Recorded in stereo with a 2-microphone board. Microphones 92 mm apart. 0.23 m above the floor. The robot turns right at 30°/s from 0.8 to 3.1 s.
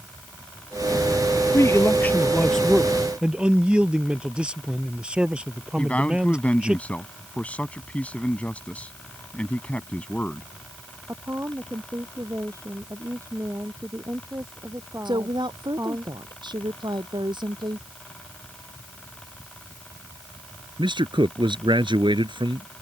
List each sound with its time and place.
1.5 s a man speaking: 145° left; by 6.8 s 170° right
5.8 s a man speaking: 15° left (ahead or behind)
11.1 s a woman speaking: 35° right (ahead or behind)
15.1 s a woman speaking: 55° right (ahead or behind)
20.8 s a man speaking: 60° right (ahead or behind)